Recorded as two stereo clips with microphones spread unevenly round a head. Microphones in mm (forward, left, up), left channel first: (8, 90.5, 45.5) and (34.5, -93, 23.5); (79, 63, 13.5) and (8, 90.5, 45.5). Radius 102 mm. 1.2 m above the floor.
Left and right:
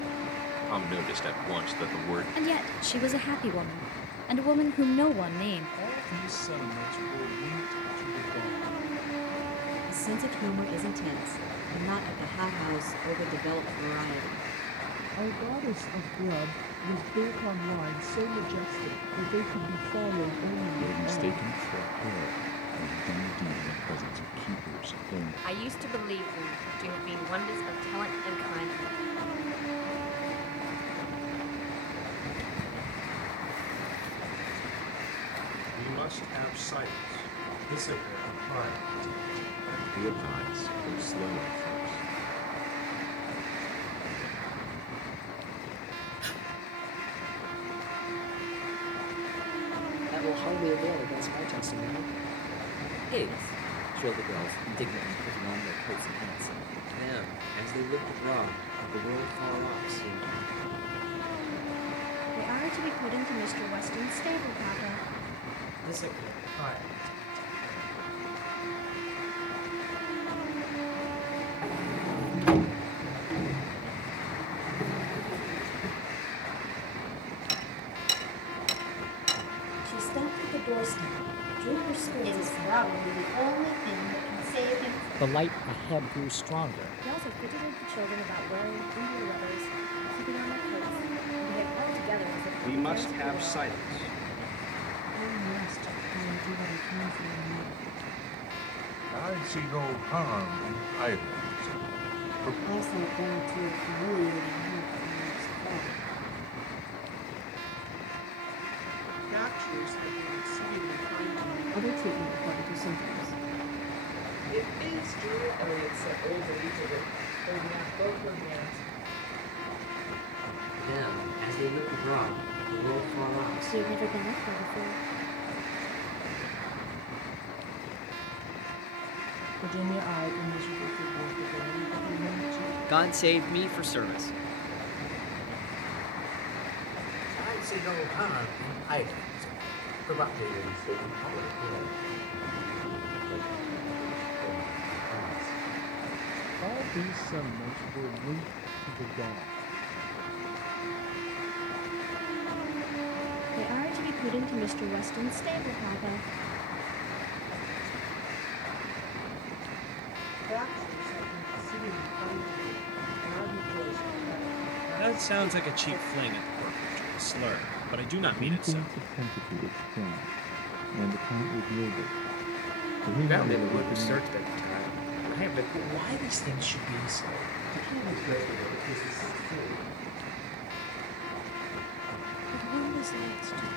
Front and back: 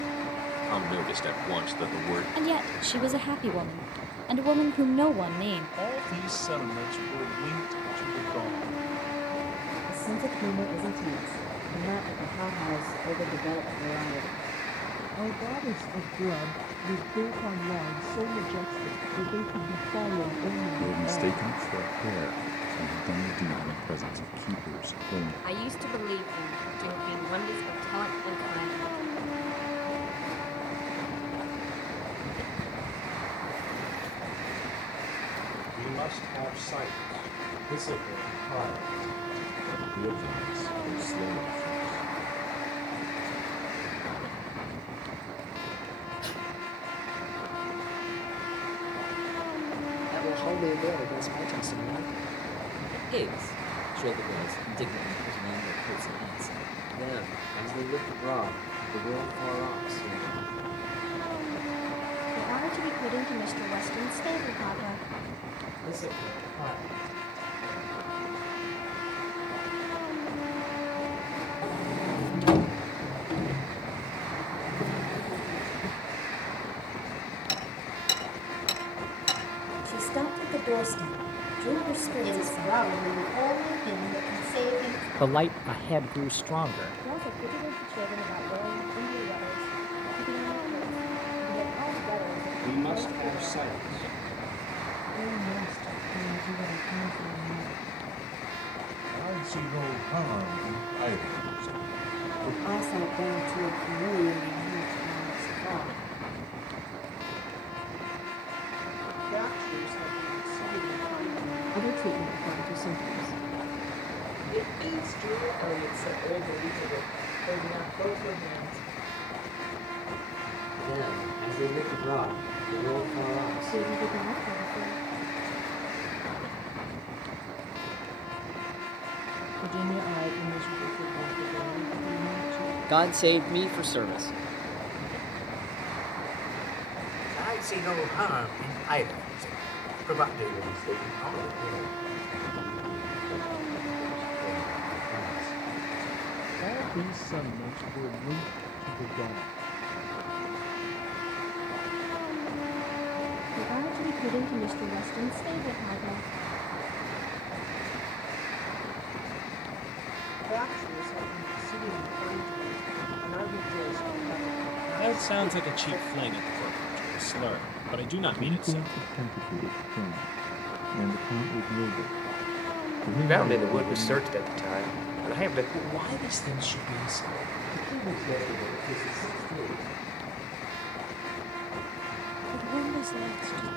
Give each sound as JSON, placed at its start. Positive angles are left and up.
{"t": 0.7, "sound": "a man speaking", "azimuth_deg": 5, "distance_m": 1.6}
{"t": 2.4, "sound": "a woman speaking", "azimuth_deg": 150, "distance_m": 0.6}
{"t": 5.8, "sound": "a man speaking", "azimuth_deg": 55, "distance_m": 1.9}
{"t": 9.9, "sound": "a woman speaking", "azimuth_deg": -95, "distance_m": 2.0}
{"t": 15.2, "sound": "a woman speaking", "azimuth_deg": -85, "distance_m": 0.8}
{"t": 20.8, "sound": "a man speaking", "azimuth_deg": 40, "distance_m": 0.6}
{"t": 25.4, "sound": "a woman speaking", "azimuth_deg": 5, "distance_m": 2.0}
{"t": 32.2, "sound": "footsteps", "azimuth_deg": -95, "distance_m": 1.3}
{"t": 35.8, "sound": "a man speaking", "azimuth_deg": -65, "distance_m": 3.5}
{"t": 37.7, "sound": "a man speaking", "azimuth_deg": -70, "distance_m": 6.5}
{"t": 39.9, "sound": "a man speaking", "azimuth_deg": -165, "distance_m": 1.2}
{"t": 46.2, "sound": "breathing", "azimuth_deg": -60, "distance_m": 6.5}
{"t": 50.1, "sound": "a man speaking", "azimuth_deg": -20, "distance_m": 2.5}
{"t": 53.1, "sound": "a man speaking", "azimuth_deg": 180, "distance_m": 1.0}
{"t": 56.9, "sound": "a man speaking", "azimuth_deg": -60, "distance_m": 2.5}
{"t": 62.4, "sound": "a woman speaking", "azimuth_deg": -35, "distance_m": 2.0}
{"t": 65.8, "sound": "a man speaking", "azimuth_deg": -85, "distance_m": 7.5}
{"t": 71.6, "sound": "a sliding door", "azimuth_deg": 0, "distance_m": 2.0}
{"t": 77.5, "sound": "hammering", "azimuth_deg": -25, "distance_m": 8.0}
{"t": 79.8, "sound": "a woman speaking", "azimuth_deg": 40, "distance_m": 7.0}
{"t": 82.2, "sound": "a woman speaking", "azimuth_deg": -25, "distance_m": 9.5}
{"t": 85.2, "sound": "a man speaking", "azimuth_deg": 35, "distance_m": 0.5}
{"t": 87.0, "sound": "a woman speaking", "azimuth_deg": -135, "distance_m": 1.3}
{"t": 92.6, "sound": "a man speaking", "azimuth_deg": -165, "distance_m": 2.5}
{"t": 95.1, "sound": "a woman speaking", "azimuth_deg": -80, "distance_m": 7.5}
{"t": 99.1, "sound": "a man speaking", "azimuth_deg": -165, "distance_m": 1.7}
{"t": 102.6, "sound": "a woman speaking", "azimuth_deg": 40, "distance_m": 7.5}
{"t": 109.2, "sound": "a woman speaking", "azimuth_deg": -60, "distance_m": 3.0}
{"t": 111.7, "sound": "a woman speaking", "azimuth_deg": -10, "distance_m": 1.9}
{"t": 114.5, "sound": "a woman speaking", "azimuth_deg": -30, "distance_m": 5.0}
{"t": 120.8, "sound": "a man speaking", "azimuth_deg": -70, "distance_m": 9.5}
{"t": 123.7, "sound": "a woman speaking", "azimuth_deg": -130, "distance_m": 1.5}
{"t": 129.6, "sound": "a woman speaking", "azimuth_deg": -150, "distance_m": 1.3}
{"t": 132.9, "sound": "a man speaking", "azimuth_deg": 120, "distance_m": 0.6}
{"t": 137.4, "sound": "a man speaking", "azimuth_deg": 25, "distance_m": 5.0}
{"t": 140.5, "sound": "a man speaking", "azimuth_deg": -5, "distance_m": 4.0}
{"t": 146.6, "sound": "a man speaking", "azimuth_deg": -15, "distance_m": 0.7}
{"t": 153.6, "sound": "a woman speaking", "azimuth_deg": -140, "distance_m": 1.0}
{"t": 160.4, "sound": "a woman speaking", "azimuth_deg": 10, "distance_m": 7.0}
{"t": 165.0, "sound": "a man speaking", "azimuth_deg": -40, "distance_m": 0.9}
{"t": 168.3, "sound": "a man speaking", "azimuth_deg": -30, "distance_m": 1.1}
{"t": 173.2, "sound": "a man speaking", "azimuth_deg": 65, "distance_m": 1.4}
{"t": 175.7, "sound": "a man speaking", "azimuth_deg": -35, "distance_m": 4.0}
{"t": 177.7, "sound": "a man speaking", "azimuth_deg": -70, "distance_m": 9.5}
{"t": 182.5, "sound": "a woman speaking", "azimuth_deg": 135, "distance_m": 0.6}